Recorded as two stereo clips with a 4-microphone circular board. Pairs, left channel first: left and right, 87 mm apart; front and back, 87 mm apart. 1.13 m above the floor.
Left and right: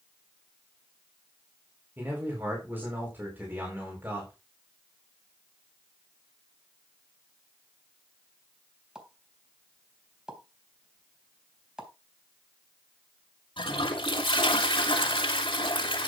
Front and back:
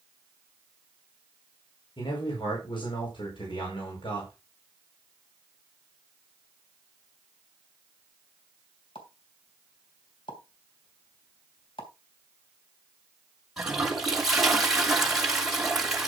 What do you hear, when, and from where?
2.0 s a man speaking: 20° right, 4.5 m
8.9 s a pop: 10° right, 3.5 m
13.6 s a toilet flushing: 95° left, 2.5 m